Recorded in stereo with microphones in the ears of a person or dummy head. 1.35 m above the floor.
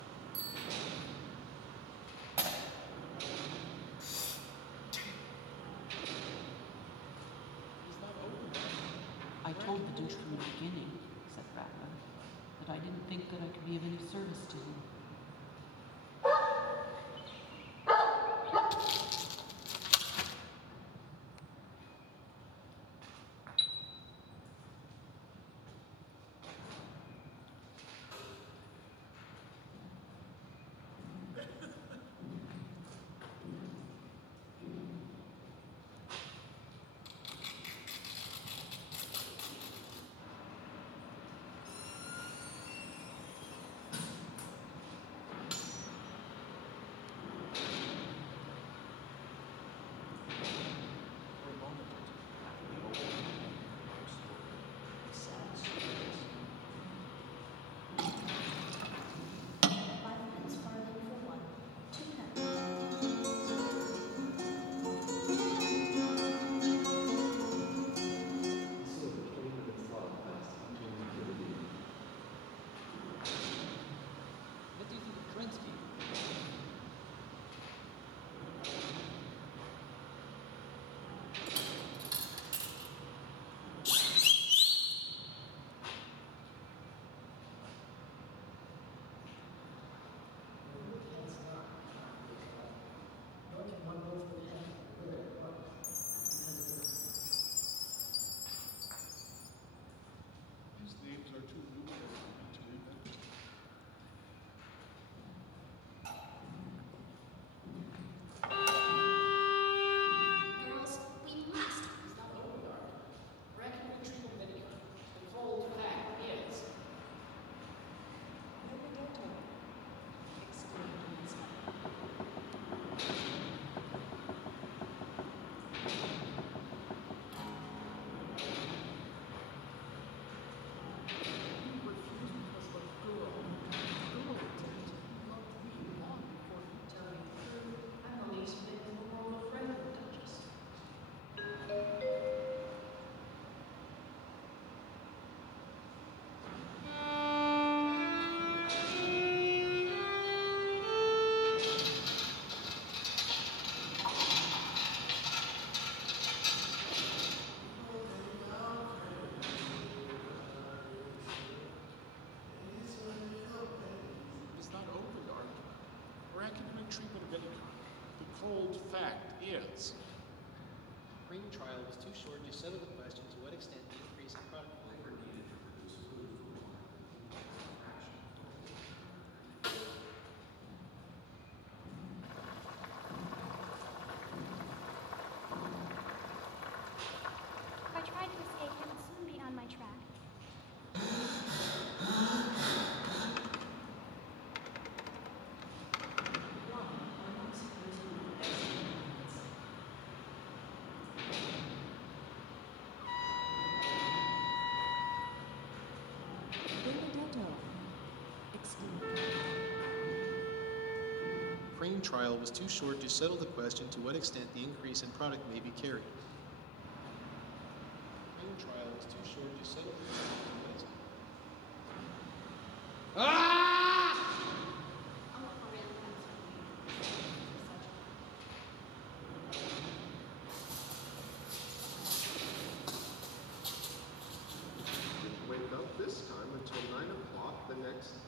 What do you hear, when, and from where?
0.3 s a bicycle bell: 45° right (ahead or behind), 3 m
2.4 s breaking glass: 15° right (ahead or behind), 2.5 m
4.0 s breathing: 25° left (ahead or behind), 1.9 m
7.8 s a man speaking: 40° left (ahead or behind), 1.4 m
9.4 s a woman speaking: 35° left (ahead or behind), 1.1 m
16.2 s a dog barking: centre (ahead or behind), 2 m
18.7 s sawing: 50° left (ahead or behind), 0.8 m
23.6 s a chime: 5° right (ahead or behind), 0.9 m
28.1 s a snare drum: 15° right (ahead or behind), 3 m
31.4 s a giggle: 65° right (ahead or behind), 1.2 m
37.0 s tearing paper: 40° left (ahead or behind), 2.5 m
41.6 s a squeak: 45° left (ahead or behind), 1.1 m
45.5 s cutlery clinking: 5° right (ahead or behind), 0.6 m
51.4 s a man speaking: 10° left (ahead or behind), 2.0 m
58.0 s a clink: 75° right (ahead or behind), 0.8 m
60.0 s a woman speaking: 5° left (ahead or behind), 6 m
62.4 s a guitar: 15° right (ahead or behind), 2.5 m
68.8 s a man speaking: 20° left (ahead or behind), 2.5 m
74.8 s a man speaking: 50° right (ahead or behind), 1.4 m
81.5 s a dropped coin: 20° right (ahead or behind), 1.6 m
83.8 s a siren: 45° left (ahead or behind), 2.5 m
90.7 s a man speaking: 60° right (ahead or behind), 6 m
95.8 s a chime: 45° left (ahead or behind), 1.2 m
100.8 s a man speaking: 70° left (ahead or behind), 1.6 m
103.0 s a splash: 40° right (ahead or behind), 1.9 m
106.0 s cutlery clinking: 80° right, 2.5 m
108.5 s a violin: 60° left (ahead or behind), 1.6 m
110.5 s a woman speaking: 70° right (ahead or behind), 3.5 m
112.0 s a man speaking: 50° right (ahead or behind), 5.5 m
118.5 s a woman speaking: 50° left (ahead or behind), 2.5 m
121.7 s knocking: 30° left (ahead or behind), 0.9 m
127.3 s a guitar: 5° right (ahead or behind), 1.3 m
131.6 s a woman speaking: 85° left, 1.1 m
136.9 s a woman speaking: 55° right (ahead or behind), 6.5 m
141.4 s a doorbell: 15° left (ahead or behind), 1.3 m
146.8 s a violin: 30° right (ahead or behind), 4 m
151.6 s dripping: 25° left (ahead or behind), 2.5 m
157.6 s singing: 50° right (ahead or behind), 4.5 m
164.5 s a man speaking: 80° right, 0.9 m
171.2 s a man speaking: 5° left (ahead or behind), 2 m
174.8 s a man speaking: 80° right, 6 m
179.6 s a snare drum: 55° left (ahead or behind), 1.6 m
182.2 s boiling: 65° left (ahead or behind), 1.9 m
187.9 s a woman speaking: 5° right (ahead or behind), 0.8 m
190.9 s breathing: 70° right (ahead or behind), 5 m
193.4 s typing on a keyboard: 50° left (ahead or behind), 0.7 m
196.5 s a woman speaking: 15° left (ahead or behind), 3 m
203.0 s a trumpet: 45° left (ahead or behind), 1.2 m
206.7 s a woman speaking: 70° right (ahead or behind), 0.6 m
209.0 s a flute: 15° right (ahead or behind), 0.7 m
211.7 s a man speaking: 85° right, 0.6 m
218.2 s a man speaking: 45° right (ahead or behind), 1.5 m
219.8 s a whoosh: 65° right (ahead or behind), 3.5 m
223.2 s a scream: 5° left (ahead or behind), 1.6 m
225.3 s a woman speaking: 20° left (ahead or behind), 6 m
230.5 s running footsteps: 5° right (ahead or behind), 4.5 m
235.1 s a man speaking: 80° left, 1.6 m